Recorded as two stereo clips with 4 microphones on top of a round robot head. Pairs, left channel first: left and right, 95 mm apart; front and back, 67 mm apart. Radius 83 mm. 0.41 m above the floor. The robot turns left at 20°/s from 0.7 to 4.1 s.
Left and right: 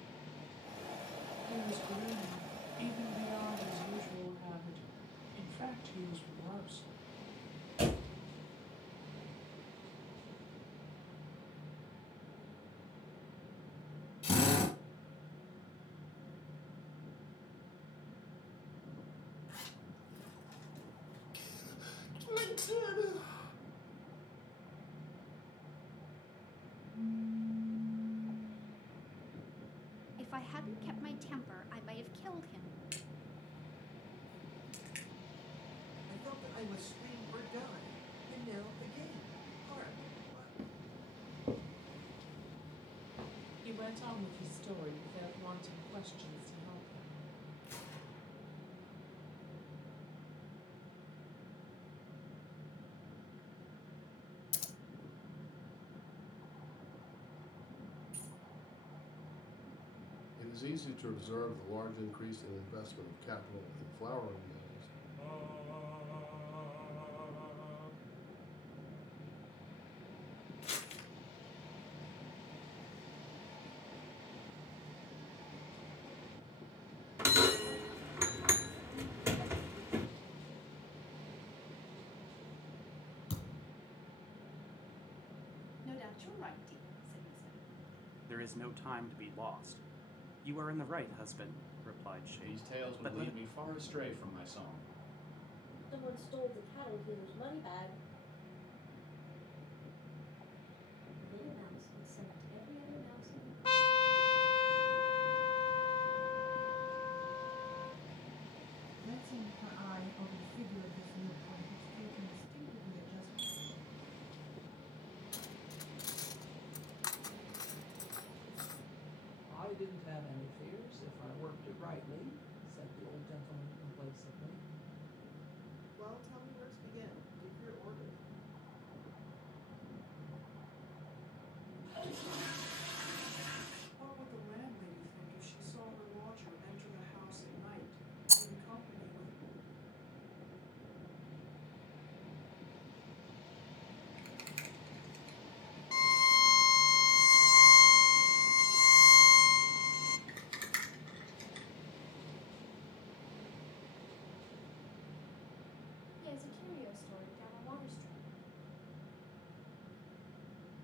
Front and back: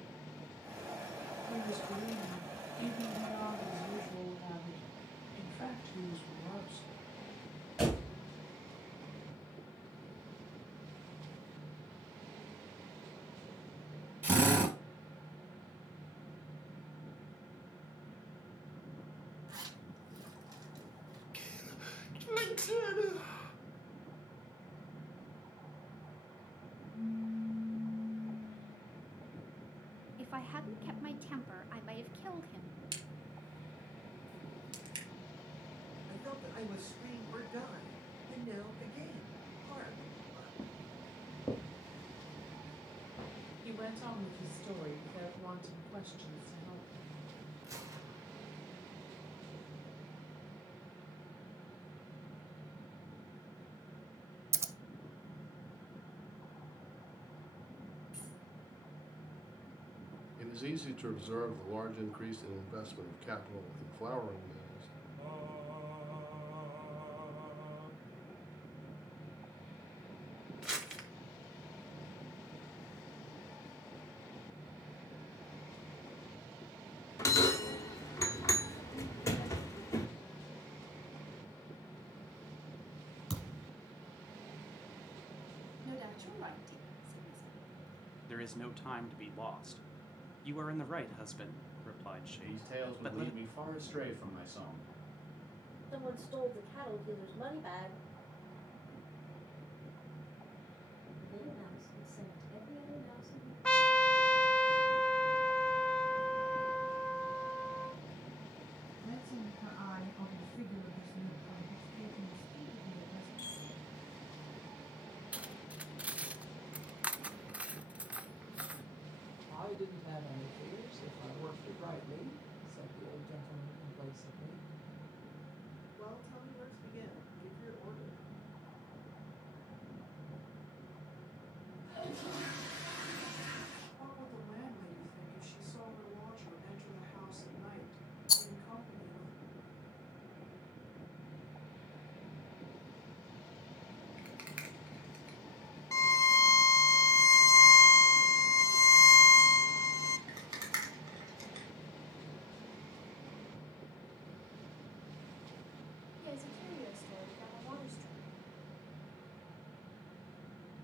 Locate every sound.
1.5 s a woman speaking: 15° right, 4 m; by 7.7 s 70° right, 4 m
7.8 s a door slam: 90° right, 2.5 m
14.2 s a drill: 125° left, 4.5 m
19.5 s a zipper: 160° left, 2.5 m
21.3 s a sneeze: 70° left, 1.8 m
26.9 s a pop: 90° right, 4.5 m
30.2 s a woman speaking: 170° right, 1.0 m
32.9 s a crack: 170° right, 1.7 m
36.1 s a man speaking: 115° right, 2.5 m
40.6 s footsteps: 80° right, 1.5 m; by 43.3 s 60° right, 4 m
43.6 s a woman speaking: 110° right, 2.5 m
47.6 s a gunshot: 155° left, 1.8 m
54.5 s scissors: 130° left, 0.7 m
58.1 s keys jangling: 95° right, 5.5 m
60.4 s a man speaking: 115° left, 1.9 m
65.2 s singing: straight behind, 1.9 m
70.6 s crumpling: 105° left, 4.5 m
77.2 s a bell: 35° right, 1.4 m
83.3 s a thud: 90° left, 3 m
85.8 s a woman speaking: 170° left, 3 m
88.3 s a man speaking: 65° right, 0.9 m
92.3 s a man speaking: 120° right, 2.5 m
95.9 s a woman speaking: 120° left, 2.5 m
101.2 s a woman speaking: 85° right, 4.5 m
103.6 s a trumpet: 75° left, 1.4 m
109.0 s a woman speaking: 95° right, 5 m
113.4 s a chime: 55° right, 1.2 m
115.3 s cutlery clinking: 120° left, 0.7 m
119.5 s a woman speaking: 170° left, 1.7 m
126.0 s a woman speaking: 50° right, 2 m
131.8 s a toilet flushing: 60° right, 3.5 m
134.0 s a woman speaking: 90° right, 4.5 m
138.3 s a rattle: 25° right, 0.5 m
144.2 s a rattle: 110° right, 1.2 m
145.9 s a violin: 45° left, 0.5 m
150.3 s a rattle: 130° right, 2.5 m
156.2 s a woman speaking: 140° left, 3 m